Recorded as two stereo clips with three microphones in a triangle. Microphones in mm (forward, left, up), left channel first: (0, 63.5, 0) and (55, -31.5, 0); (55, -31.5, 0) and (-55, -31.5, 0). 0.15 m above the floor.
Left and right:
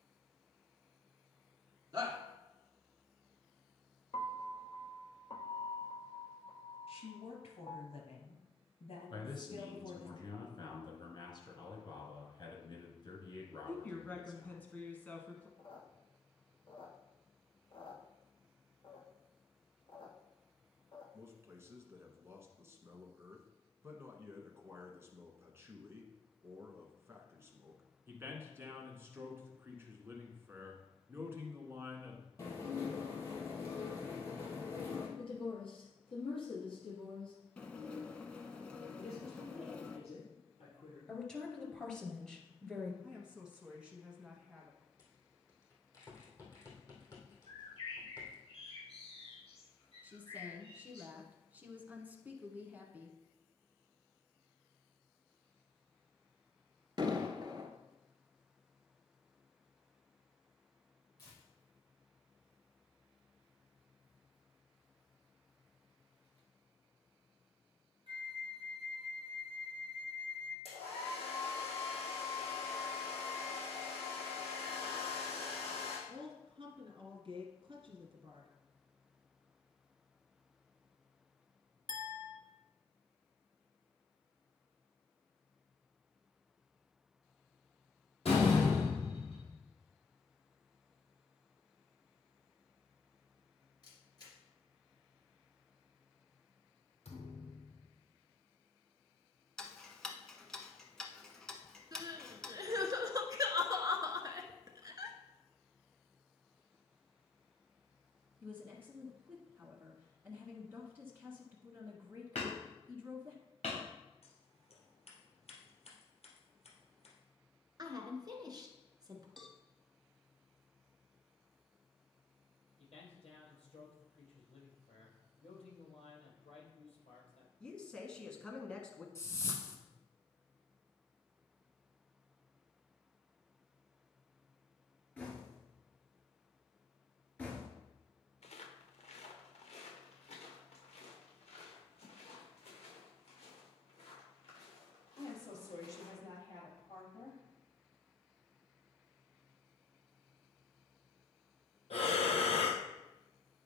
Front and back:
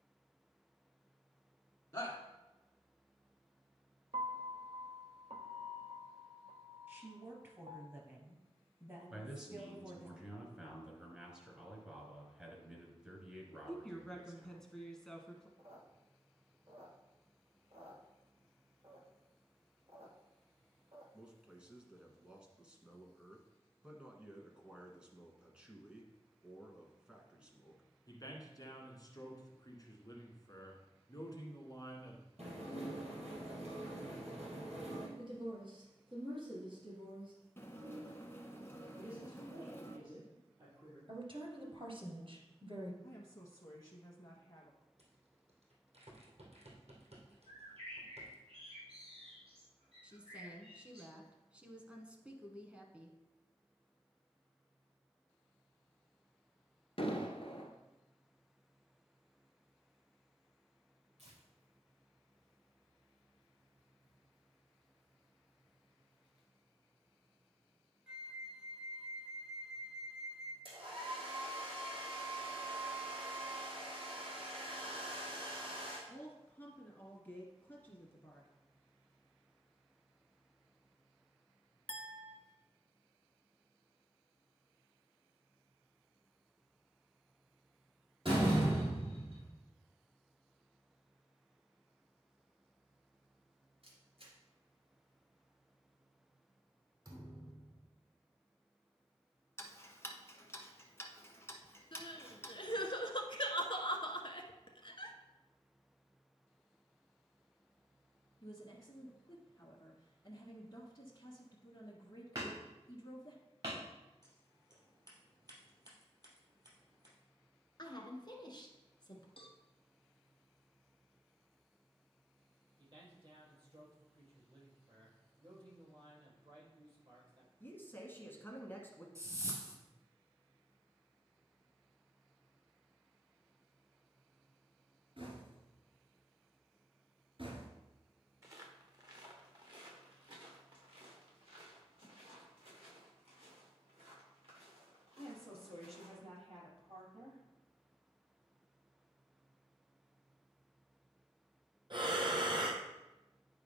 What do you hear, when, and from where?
1.9 s a shout: 40° right, 1.5 m
4.1 s a piano: 160° left, 0.6 m
6.9 s a woman speaking: 115° left, 2.5 m
9.1 s a man speaking: 100° left, 2.5 m
13.7 s a woman speaking: 75° left, 1.1 m
15.6 s a squeak: 155° left, 2.5 m
21.1 s a man speaking: 105° right, 1.4 m
28.1 s a man speaking: 10° right, 1.6 m
32.4 s dishes clattering: 175° left, 3 m
35.2 s a woman speaking: 145° left, 2.5 m
37.6 s dishes clattering: 45° left, 1.1 m
39.0 s a woman speaking: 140° left, 3.5 m
41.1 s a woman speaking: 160° right, 2 m
43.0 s a woman speaking: 20° left, 1.2 m
45.0 s a rattle: straight behind, 2.5 m
47.5 s a bird: 150° left, 4 m
50.0 s a woman speaking: 115° right, 1.1 m
57.0 s an explosion: 15° right, 1.2 m
61.2 s tearing paper: 175° left, 3 m
68.1 s a flute: 95° right, 0.9 m
70.7 s a hair dryer: 145° left, 3.5 m
76.1 s a woman speaking: 70° right, 2 m
81.9 s a clink: 75° right, 1.2 m
88.2 s a door slam: 145° left, 4 m
93.8 s a camera shutter: 170° left, 3 m
97.0 s a thud: 120° left, 2 m
99.6 s ticking: 40° left, 1.0 m
101.9 s crying: 15° right, 0.9 m
108.4 s a woman speaking: 10° right, 1.5 m
112.3 s hammering: 135° left, 4 m
114.2 s scissors: 130° left, 2.5 m
117.8 s a woman speaking: 25° right, 1.5 m
119.4 s a cowbell: 30° left, 1.5 m
122.8 s a man speaking: 135° left, 3.5 m
127.6 s a man speaking: 45° left, 1.3 m
129.2 s a whoosh: 155° left, 1.6 m
135.2 s knocking: 165° right, 1.9 m
138.4 s footsteps: 115° left, 1.9 m; by 146.2 s 150° left, 8 m
145.2 s a woman speaking: 170° left, 4 m
151.9 s breathing: 140° left, 1.1 m